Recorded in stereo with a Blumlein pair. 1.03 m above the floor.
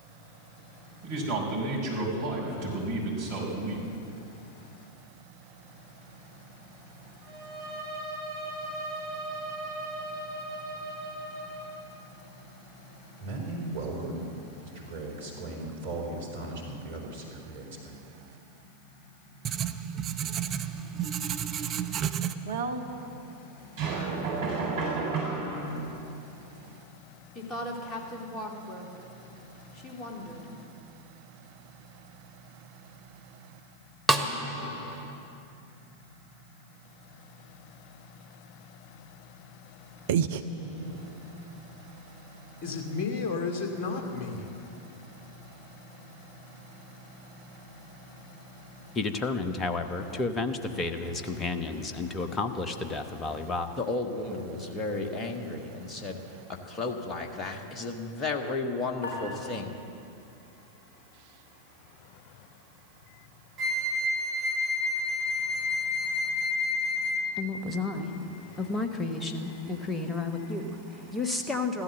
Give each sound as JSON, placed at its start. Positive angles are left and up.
{"t": 1.0, "sound": "a man speaking", "azimuth_deg": -45, "distance_m": 6.0}
{"t": 7.2, "sound": "a violin", "azimuth_deg": -40, "distance_m": 5.0}
{"t": 13.2, "sound": "a man speaking", "azimuth_deg": -65, "distance_m": 4.5}
{"t": 19.4, "sound": "writing", "azimuth_deg": -30, "distance_m": 0.7}
{"t": 22.4, "sound": "a woman speaking", "azimuth_deg": -60, "distance_m": 1.2}
{"t": 23.8, "sound": "knocking", "azimuth_deg": -55, "distance_m": 7.0}
{"t": 27.4, "sound": "a woman speaking", "azimuth_deg": 20, "distance_m": 3.0}
{"t": 34.1, "sound": "a snare drum", "azimuth_deg": 0, "distance_m": 1.6}
{"t": 40.1, "sound": "breathing", "azimuth_deg": -55, "distance_m": 0.6}
{"t": 42.6, "sound": "a man speaking", "azimuth_deg": 40, "distance_m": 2.5}
{"t": 49.0, "sound": "a man speaking", "azimuth_deg": 20, "distance_m": 1.1}
{"t": 53.8, "sound": "a man speaking", "azimuth_deg": 25, "distance_m": 1.7}
{"t": 59.0, "sound": "dishes clattering", "azimuth_deg": 60, "distance_m": 4.0}
{"t": 63.6, "sound": "a flute", "azimuth_deg": -40, "distance_m": 2.5}
{"t": 67.4, "sound": "a woman speaking", "azimuth_deg": 20, "distance_m": 1.3}
{"t": 70.5, "sound": "a woman speaking", "azimuth_deg": 5, "distance_m": 1.5}